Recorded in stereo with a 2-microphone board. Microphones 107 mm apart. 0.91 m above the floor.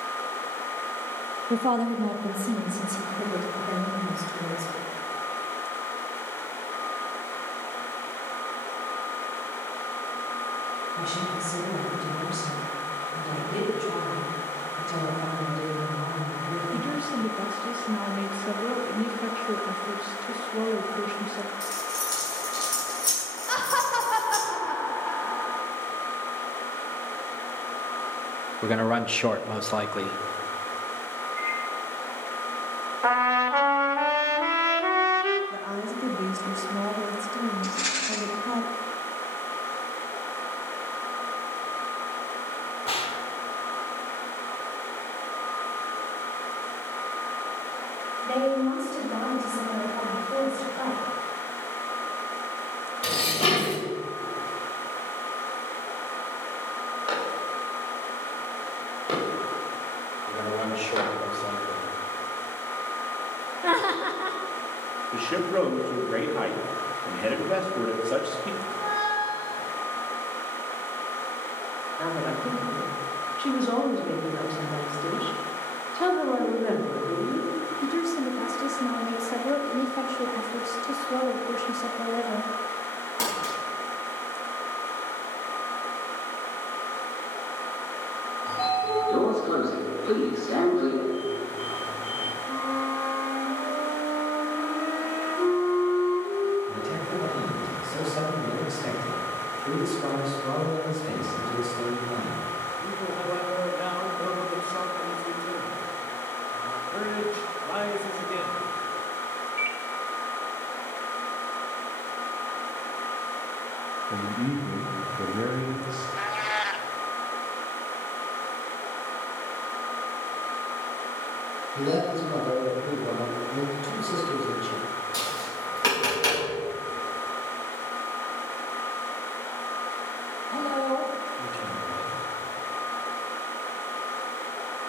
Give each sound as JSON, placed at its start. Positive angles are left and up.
{"t": 1.5, "sound": "a woman speaking", "side_deg": -70, "distance_m": 1.0}
{"t": 11.0, "sound": "a woman speaking", "side_deg": 55, "distance_m": 4.0}
{"t": 16.7, "sound": "a woman speaking", "side_deg": -15, "distance_m": 0.9}
{"t": 21.6, "sound": "keys jangling", "side_deg": 40, "distance_m": 3.0}
{"t": 23.5, "sound": "laughter", "side_deg": 10, "distance_m": 1.3}
{"t": 28.6, "sound": "a man speaking", "side_deg": 10, "distance_m": 0.5}
{"t": 31.4, "sound": "a microwave", "side_deg": 20, "distance_m": 3.5}
{"t": 33.0, "sound": "a trumpet", "side_deg": -25, "distance_m": 0.8}
{"t": 35.5, "sound": "a woman speaking", "side_deg": -25, "distance_m": 1.1}
{"t": 37.6, "sound": "a rattle", "side_deg": 55, "distance_m": 5.0}
{"t": 42.9, "sound": "a gunshot", "side_deg": 60, "distance_m": 0.8}
{"t": 48.2, "sound": "a woman speaking", "side_deg": -25, "distance_m": 4.5}
{"t": 53.0, "sound": "dishes clattering", "side_deg": 65, "distance_m": 2.5}
{"t": 57.1, "sound": "a clap", "side_deg": -50, "distance_m": 4.0}
{"t": 60.3, "sound": "a man speaking", "side_deg": 80, "distance_m": 2.5}
{"t": 63.6, "sound": "laughter", "side_deg": -20, "distance_m": 0.7}
{"t": 65.1, "sound": "a man speaking", "side_deg": -10, "distance_m": 1.6}
{"t": 68.6, "sound": "a squeak", "side_deg": 35, "distance_m": 2.5}
{"t": 72.0, "sound": "a woman speaking", "side_deg": 15, "distance_m": 2.0}
{"t": 77.8, "sound": "a woman speaking", "side_deg": 25, "distance_m": 1.4}
{"t": 83.2, "sound": "crumpling", "side_deg": 25, "distance_m": 5.0}
{"t": 88.5, "sound": "a sliding door", "side_deg": 75, "distance_m": 3.0}
{"t": 92.5, "sound": "a flute", "side_deg": 45, "distance_m": 5.0}
{"t": 96.7, "sound": "a man speaking", "side_deg": -5, "distance_m": 4.5}
{"t": 102.8, "sound": "a man speaking", "side_deg": 15, "distance_m": 1.5}
{"t": 109.6, "sound": "a microwave", "side_deg": -25, "distance_m": 0.8}
{"t": 114.1, "sound": "a man speaking", "side_deg": -40, "distance_m": 0.9}
{"t": 116.2, "sound": "a cat meowing", "side_deg": -5, "distance_m": 0.6}
{"t": 121.8, "sound": "a man speaking", "side_deg": -70, "distance_m": 3.5}
{"t": 125.1, "sound": "tapping", "side_deg": 35, "distance_m": 4.5}
{"t": 130.5, "sound": "a man speaking", "side_deg": 55, "distance_m": 1.6}